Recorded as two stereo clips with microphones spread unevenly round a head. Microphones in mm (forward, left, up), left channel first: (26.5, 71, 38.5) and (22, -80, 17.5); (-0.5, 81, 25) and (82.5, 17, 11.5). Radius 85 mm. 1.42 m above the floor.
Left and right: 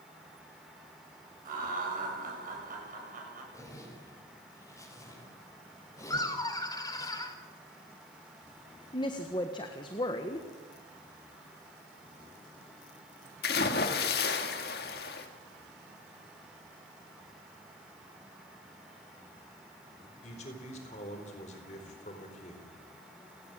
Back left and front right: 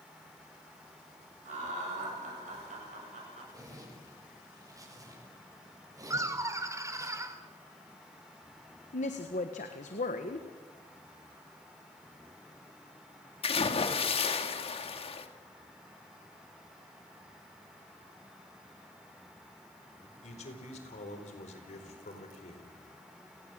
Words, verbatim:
Missus Woodchuck is worried. Each of these columns was a gift from a king.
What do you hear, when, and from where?
1.4 s laughter: 60° right, 9.5 m; by 3.4 s 55° right, 9 m
3.5 s a zipper: 20° left, 7.5 m
6.1 s laughter: 25° left, 4.5 m
8.9 s a woman speaking: 155° left, 1.5 m
13.4 s a splash: 120° left, 2 m
20.2 s a man speaking: 140° left, 4.5 m